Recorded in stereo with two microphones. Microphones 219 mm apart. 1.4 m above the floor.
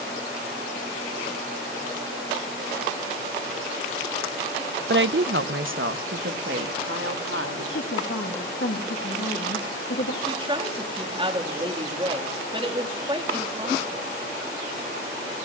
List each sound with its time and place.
4.9 s a woman speaking: 55° right (ahead or behind), 0.6 m; by 7.6 s 65° right (ahead or behind), 2.5 m
7.7 s a woman speaking: 75° left (ahead or behind), 2.5 m
10.2 s a woman speaking: 25° right (ahead or behind), 3 m